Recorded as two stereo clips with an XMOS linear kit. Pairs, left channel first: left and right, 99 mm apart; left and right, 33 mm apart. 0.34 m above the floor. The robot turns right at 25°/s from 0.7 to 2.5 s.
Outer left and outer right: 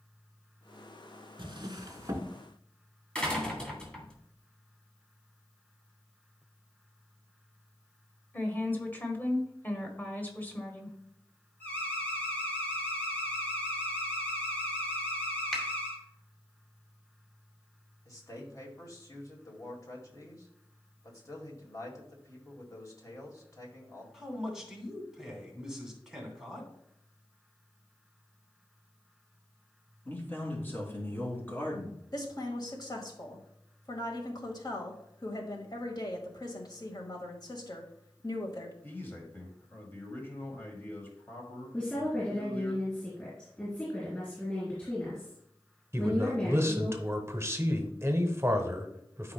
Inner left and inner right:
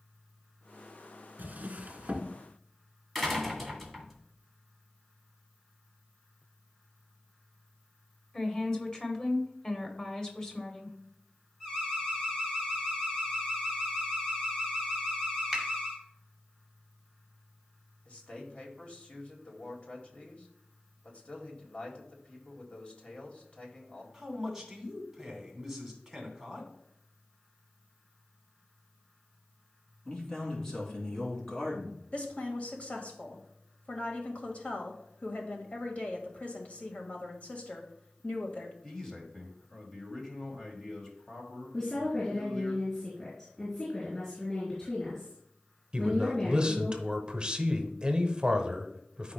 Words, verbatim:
Her hands were trembling and her eyes were smarting. His state papers suited the war tragedies, but still he delighted the people with those tales, taking off. How much do you pay, Missus Kennicott? When he found himself in the old garden. This plan was successful, for not even Clotel, who had been every day at the prison to see her mother and sister, knew of their... These, I think, are the original ideas proper... We celebrated our union in secret, and secret it must remain between us. He would not listen to our proceeding any farther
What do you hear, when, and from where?
1.4 s a drawer: 55° right (ahead or behind), 0.9 m; by 2.3 s 30° right (ahead or behind), 0.9 m
3.1 s a door slam: 10° left (ahead or behind), 1.9 m
8.3 s a woman speaking: 20° left (ahead or behind), 1.3 m
11.6 s an alarm: 20° left (ahead or behind), 2 m
15.5 s a finger snap: centre (ahead or behind), 2 m
18.1 s a man speaking: 35° left (ahead or behind), 1.8 m
24.1 s a man speaking: 5° right (ahead or behind), 2.5 m
30.1 s a man speaking: 20° left (ahead or behind), 3 m
32.1 s a woman speaking: 40° left (ahead or behind), 1.6 m
38.8 s a man speaking: 20° left (ahead or behind), 2 m
41.7 s a woman speaking: 15° left (ahead or behind), 3 m
45.9 s a man speaking: 25° right (ahead or behind), 0.9 m